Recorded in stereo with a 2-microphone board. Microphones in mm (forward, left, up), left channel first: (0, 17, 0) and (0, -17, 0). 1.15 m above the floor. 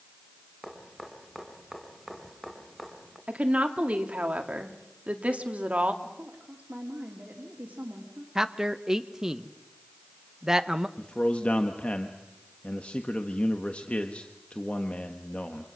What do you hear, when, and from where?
0.6 s dripping: centre (ahead or behind), 3.5 m
3.3 s a woman speaking: 40° right (ahead or behind), 2 m
6.0 s a woman speaking: 55° right (ahead or behind), 3 m
8.3 s a man speaking: 15° right (ahead or behind), 0.9 m
11.0 s a man speaking: 35° left (ahead or behind), 1.3 m